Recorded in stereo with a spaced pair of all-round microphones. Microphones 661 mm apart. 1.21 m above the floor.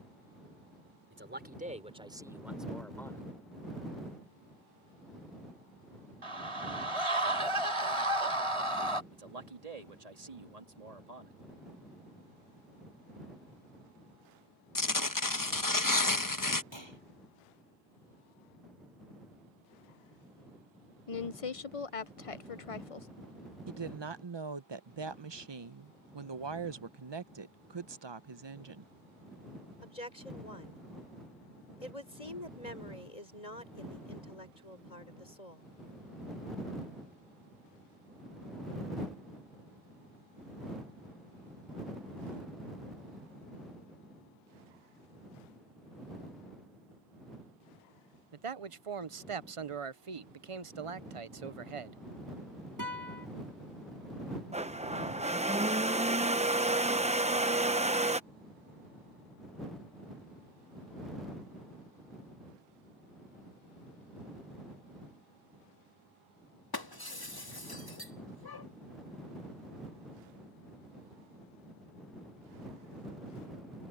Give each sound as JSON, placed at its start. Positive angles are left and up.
{"t": 1.1, "sound": "a man speaking", "side_deg": -15}
{"t": 6.2, "sound": "a scream", "side_deg": -50}
{"t": 9.1, "sound": "a man speaking", "side_deg": -65}
{"t": 14.8, "sound": "tearing paper", "side_deg": 30}
{"t": 16.7, "sound": "a gunshot", "side_deg": 40}
{"t": 21.1, "sound": "a woman speaking", "side_deg": 55}
{"t": 23.7, "sound": "a woman speaking", "side_deg": -40}
{"t": 29.8, "sound": "a woman speaking", "side_deg": 80}
{"t": 48.3, "sound": "a man speaking", "side_deg": -50}
{"t": 52.8, "sound": "a guitar", "side_deg": -25}
{"t": 54.5, "sound": "a blender", "side_deg": -10}
{"t": 66.7, "sound": "breaking glass", "side_deg": 35}